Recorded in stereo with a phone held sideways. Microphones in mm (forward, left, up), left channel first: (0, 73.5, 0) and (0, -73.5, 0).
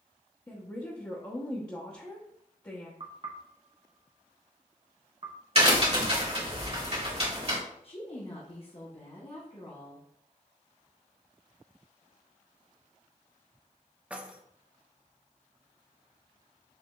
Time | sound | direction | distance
0.5 | a woman speaking | 25° left (ahead or behind) | 0.9 m
3.0 | knocking | 40° right (ahead or behind) | 0.8 m
5.5 | a crack | 40° right (ahead or behind) | 2 m
7.8 | a woman speaking | 40° left (ahead or behind) | 1.0 m
14.1 | keys jangling | 10° right (ahead or behind) | 0.6 m